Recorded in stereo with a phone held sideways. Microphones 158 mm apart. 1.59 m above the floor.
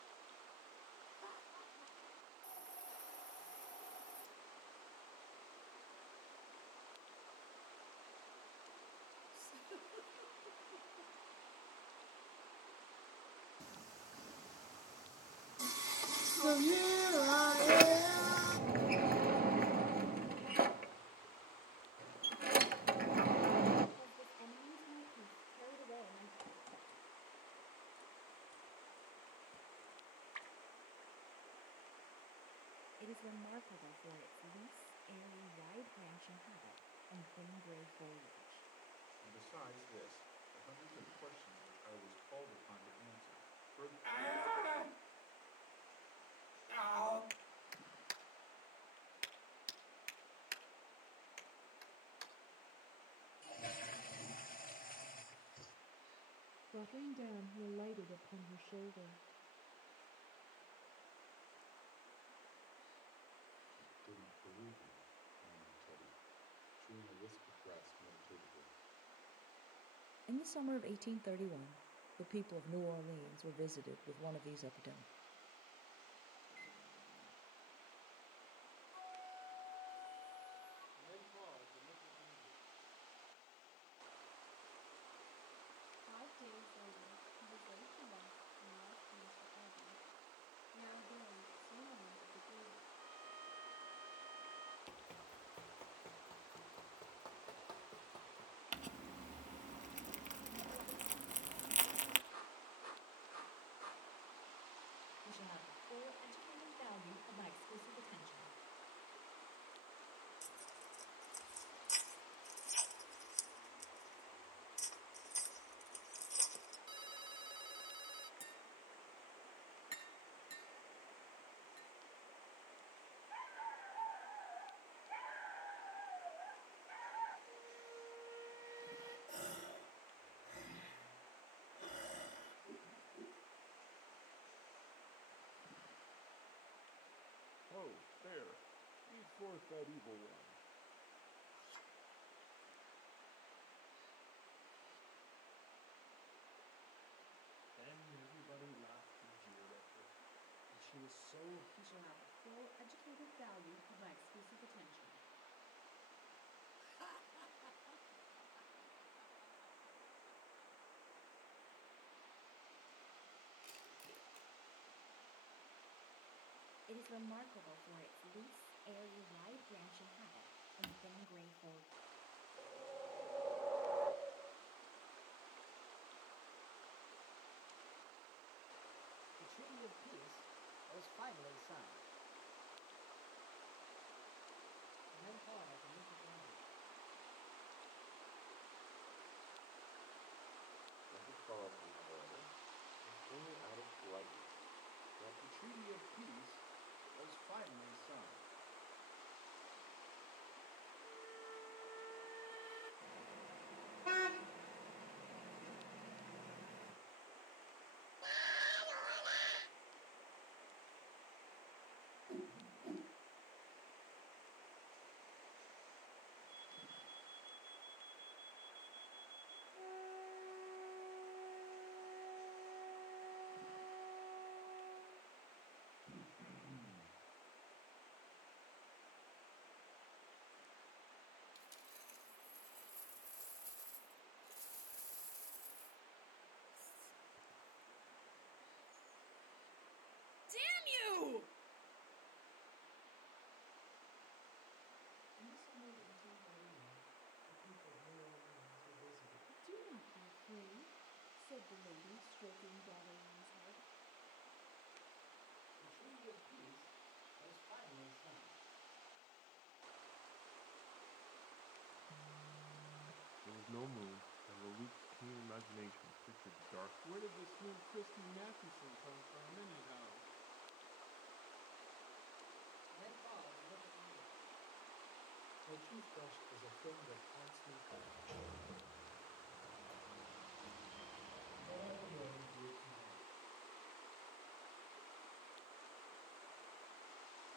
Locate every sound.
1.0 s laughter: 25° right (ahead or behind), 4 m
2.4 s a hiss: 55° left (ahead or behind), 1.7 m
9.3 s a giggle: 65° right (ahead or behind), 1.5 m
13.6 s singing: 20° right (ahead or behind), 1.5 m
17.6 s a sliding door: 70° right (ahead or behind), 0.9 m
24.0 s a woman speaking: 55° left (ahead or behind), 1.8 m
26.4 s a crack: 50° right (ahead or behind), 2 m
33.0 s a woman speaking: 65° right (ahead or behind), 0.8 m
39.2 s a man speaking: 5° left (ahead or behind), 3.5 m
44.0 s a shout: 55° right (ahead or behind), 5.5 m
47.3 s a clap: 65° right (ahead or behind), 1.4 m
51.4 s a clap: 75° right (ahead or behind), 3 m
53.4 s a toilet flushing: 65° left (ahead or behind), 0.6 m
56.7 s a woman speaking: 50° right (ahead or behind), 1.0 m
63.7 s a man speaking: 45° left (ahead or behind), 2.5 m
70.3 s a woman speaking: 70° right (ahead or behind), 0.7 m
76.5 s a microwave: 85° right, 1.1 m
78.9 s a flute: 60° right (ahead or behind), 6 m
81.0 s a man speaking: 25° right (ahead or behind), 4 m
86.1 s a woman speaking: 40° right (ahead or behind), 3 m
92.9 s a violin: 75° right (ahead or behind), 8 m
94.9 s running footsteps: 5° right (ahead or behind), 1.8 m; by 98.5 s 25° right (ahead or behind), 4 m
98.7 s crumpling: 50° right (ahead or behind), 0.9 m
102.3 s a clap: 75° right (ahead or behind), 6 m
105.2 s a woman speaking: 45° left (ahead or behind), 2.5 m
110.4 s tearing paper: 45° left (ahead or behind), 1.1 m
116.9 s a ringtone: 30° right (ahead or behind), 0.6 m
118.4 s tapping: 40° right (ahead or behind), 6 m
123.3 s a dog barking: 5° left (ahead or behind), 3.5 m
127.5 s a squeak: 20° right (ahead or behind), 1.7 m
129.3 s a gasp: 50° left (ahead or behind), 2 m
132.6 s a whoosh: 70° right (ahead or behind), 9.5 m
137.7 s a man speaking: 20° left (ahead or behind), 1.0 m
141.5 s a clink: 30° right (ahead or behind), 4 m
147.8 s a man speaking: 40° right (ahead or behind), 2.5 m
151.8 s a woman speaking: 80° right, 4 m
156.8 s laughter: centre (ahead or behind), 3.5 m
163.6 s crushing: 60° right (ahead or behind), 6.5 m
166.9 s a woman speaking: 70° right (ahead or behind), 1.9 m
170.8 s crumpling: 60° right (ahead or behind), 0.7 m
172.6 s a whoosh: 10° right (ahead or behind), 0.8 m
179.4 s a man speaking: 25° right (ahead or behind), 1.6 m
185.1 s a man speaking: 55° left (ahead or behind), 1.8 m
191.1 s a man speaking: 20° right (ahead or behind), 4 m
195.4 s a man speaking: 85° right, 2 m
201.0 s a squeak: 20° left (ahead or behind), 2.5 m
203.0 s a car horn: 65° right (ahead or behind), 4.5 m
208.2 s a shout: 25° right (ahead or behind), 0.5 m
212.3 s a whoosh: 65° right (ahead or behind), 2.5 m
216.5 s an alarm: 75° right (ahead or behind), 4 m
219.7 s a flute: 80° right, 6.5 m
226.1 s throat clearing: 60° right (ahead or behind), 2.5 m
231.6 s a dropped coin: 20° left (ahead or behind), 1.0 m
236.7 s whispering: 70° right (ahead or behind), 0.7 m
240.5 s a shout: 70° right (ahead or behind), 0.9 m
245.4 s a woman speaking: 65° right (ahead or behind), 4.5 m
249.5 s a woman speaking: 25° right (ahead or behind), 2.5 m
255.8 s a man speaking: 60° right (ahead or behind), 6 m
261.9 s a phone buzzing: 65° right (ahead or behind), 1.3 m
263.4 s a man speaking: 10° right (ahead or behind), 0.7 m
267.0 s a man speaking: 20° right (ahead or behind), 2.5 m
272.9 s a man speaking: 80° right, 4.5 m
275.7 s a man speaking: 45° left (ahead or behind), 2.5 m
277.9 s a sliding door: 50° right (ahead or behind), 4.5 m
281.6 s a man speaking: 70° right (ahead or behind), 7 m